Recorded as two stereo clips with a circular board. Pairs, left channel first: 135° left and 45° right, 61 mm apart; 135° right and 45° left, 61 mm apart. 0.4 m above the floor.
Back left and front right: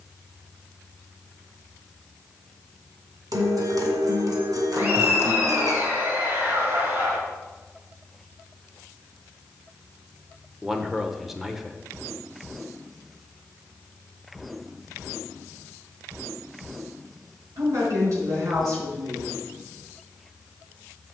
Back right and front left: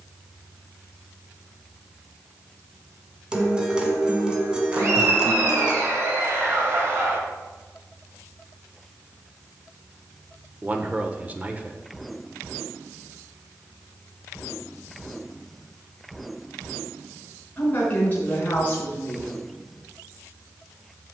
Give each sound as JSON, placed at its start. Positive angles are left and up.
{"t": 3.3, "sound": "a guitar", "azimuth_deg": -30, "distance_m": 1.8}
{"t": 4.7, "sound": "laughter", "azimuth_deg": 10, "distance_m": 5.0}
{"t": 10.6, "sound": "a man speaking", "azimuth_deg": 35, "distance_m": 1.0}
{"t": 17.6, "sound": "a woman speaking", "azimuth_deg": -70, "distance_m": 5.0}